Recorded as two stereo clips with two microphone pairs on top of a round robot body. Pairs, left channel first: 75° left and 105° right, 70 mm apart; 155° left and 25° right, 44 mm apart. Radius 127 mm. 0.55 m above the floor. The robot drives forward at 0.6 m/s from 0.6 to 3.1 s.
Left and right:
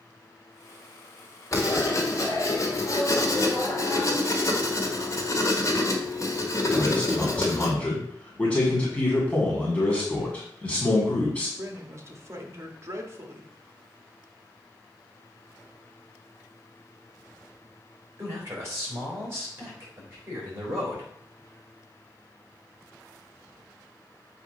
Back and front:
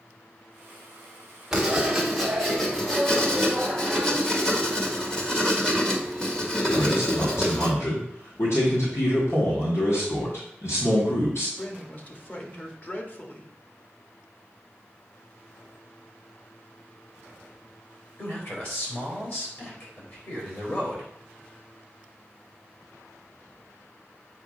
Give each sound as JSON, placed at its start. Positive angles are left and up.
{"t": 1.5, "sound": "writing", "azimuth_deg": 45, "distance_m": 2.0}
{"t": 6.7, "sound": "a man speaking", "azimuth_deg": 145, "distance_m": 2.5}
{"t": 11.6, "sound": "a man speaking", "azimuth_deg": -150, "distance_m": 1.5}
{"t": 18.2, "sound": "a man speaking", "azimuth_deg": -160, "distance_m": 3.0}